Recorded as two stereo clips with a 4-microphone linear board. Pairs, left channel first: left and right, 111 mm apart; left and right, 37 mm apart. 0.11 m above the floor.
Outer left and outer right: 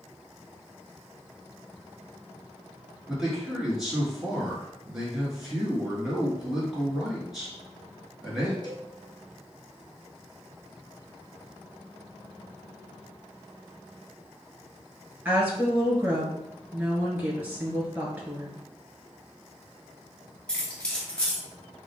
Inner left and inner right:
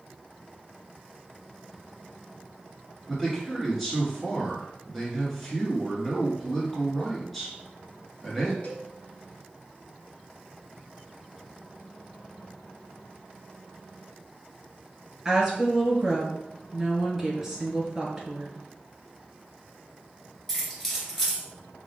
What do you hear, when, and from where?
3.1 s a man speaking: 5° right (ahead or behind), 1.3 m
8.6 s a cowbell: 35° left (ahead or behind), 0.9 m
15.2 s a woman speaking: 15° right (ahead or behind), 1.5 m
20.5 s keys jangling: 10° left (ahead or behind), 1.3 m